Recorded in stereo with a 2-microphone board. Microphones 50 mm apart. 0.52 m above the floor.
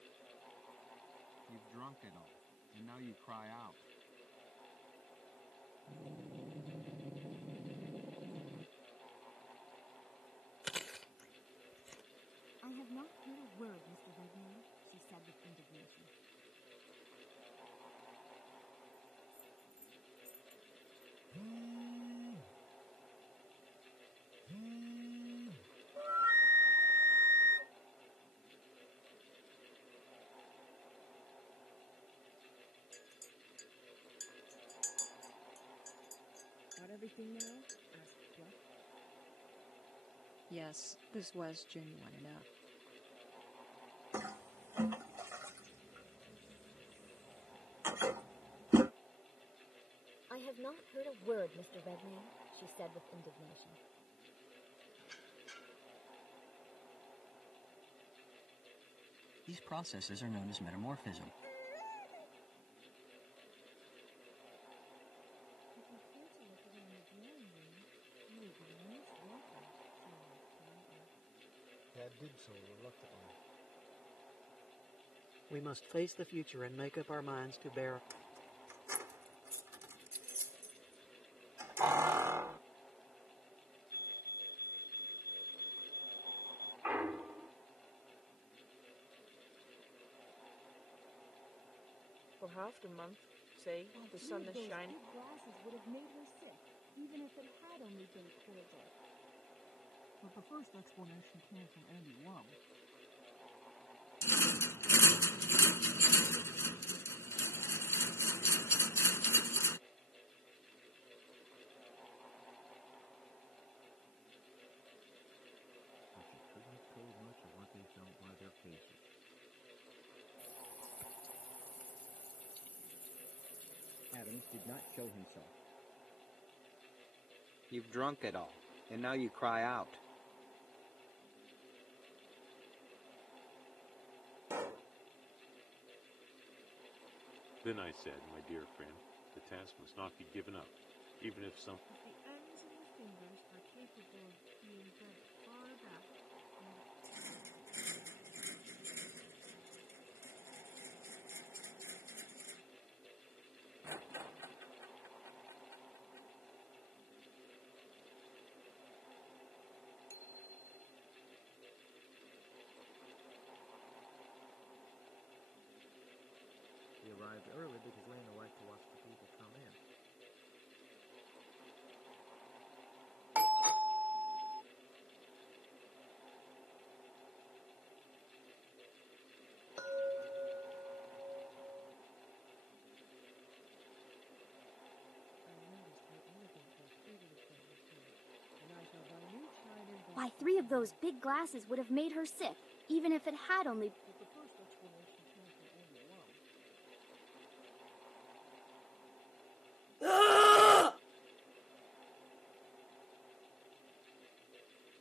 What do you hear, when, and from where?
1.5 s a man speaking: 30° right (ahead or behind)
5.9 s breathing: 35° right (ahead or behind)
10.6 s chewing: 5° left (ahead or behind)
12.6 s a woman speaking: 55° left (ahead or behind)
18.9 s a bell: 50° right (ahead or behind)
21.3 s a phone buzzing: 50° right (ahead or behind)
26.0 s a flute: 70° right (ahead or behind)
32.9 s a clink: 5° left (ahead or behind)
36.8 s a woman speaking: 55° left (ahead or behind)
40.5 s a woman speaking: 15° right (ahead or behind)
44.1 s a toilet flushing: 65° right (ahead or behind)
50.3 s a woman speaking: 40° left (ahead or behind)
55.0 s a squeak: centre (ahead or behind)
59.5 s a man speaking: 10° right (ahead or behind)
61.4 s a baby crying: 85° left
65.8 s a woman speaking: 70° right (ahead or behind)
71.9 s a man speaking: 20° left (ahead or behind)
75.5 s a man speaking: 25° left (ahead or behind)
78.1 s keys jangling: 60° right (ahead or behind)
83.9 s a fire alarm: 75° right (ahead or behind)
86.8 s a clunk: 45° right (ahead or behind)
92.4 s a woman speaking: 5° right (ahead or behind)
93.9 s a woman speaking: 70° right (ahead or behind)
100.2 s a woman speaking: 75° left (ahead or behind)
104.2 s a rattle: 65° left (ahead or behind)
116.2 s a man speaking: 40° left (ahead or behind)
120.4 s a running tap: 35° left (ahead or behind)
124.1 s a man speaking: 60° left (ahead or behind)
127.7 s a man speaking: 20° right (ahead or behind)
134.5 s a pop: 60° right (ahead or behind)
137.6 s a man speaking: 20° left (ahead or behind)
141.9 s a woman speaking: 45° right (ahead or behind)
147.1 s a rattle: 55° right (ahead or behind)
153.8 s a rattle: 60° right (ahead or behind)
160.1 s a bicycle bell: 80° left
167.0 s a man speaking: 70° left (ahead or behind)
173.3 s a doorbell: 40° right (ahead or behind)
179.8 s a chime: 80° right
185.5 s a woman speaking: 30° left (ahead or behind)
190.2 s a woman speaking: 5° left (ahead or behind)
194.1 s a woman speaking: 40° left (ahead or behind)
200.0 s a scream: centre (ahead or behind)